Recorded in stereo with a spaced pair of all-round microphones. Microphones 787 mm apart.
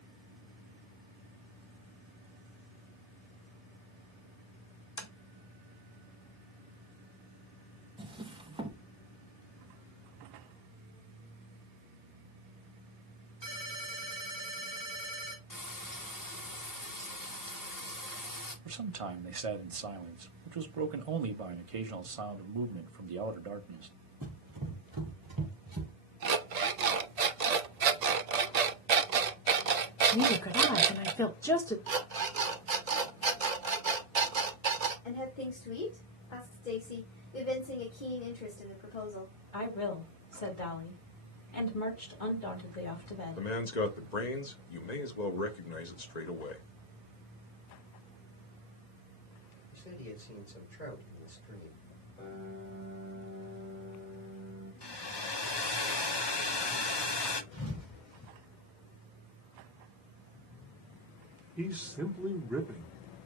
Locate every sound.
5.0 s tapping: 20° left (ahead or behind), 1.0 m
8.0 s a drawer: 5° right (ahead or behind), 0.6 m
13.4 s a ringtone: 75° left (ahead or behind), 3.5 m
15.5 s frying: 25° left (ahead or behind), 1.0 m
18.6 s a man speaking: 45° right (ahead or behind), 0.8 m
24.2 s running footsteps: 25° right (ahead or behind), 1.3 m
26.2 s an alarm clock: 60° right (ahead or behind), 0.7 m
30.1 s a woman speaking: 5° left (ahead or behind), 1.2 m
31.9 s an alarm clock: 60° right (ahead or behind), 1.1 m
35.0 s a woman speaking: 75° left (ahead or behind), 1.4 m
39.5 s a woman speaking: 75° left (ahead or behind), 3 m
43.4 s a man speaking: 60° left (ahead or behind), 1.1 m
49.7 s a man speaking: 90° left, 3.5 m
52.2 s a piano: 85° left, 3 m
54.8 s a hair dryer: 35° left (ahead or behind), 0.5 m
57.5 s a thud: 65° left (ahead or behind), 4.5 m
61.6 s a man speaking: centre (ahead or behind), 1.0 m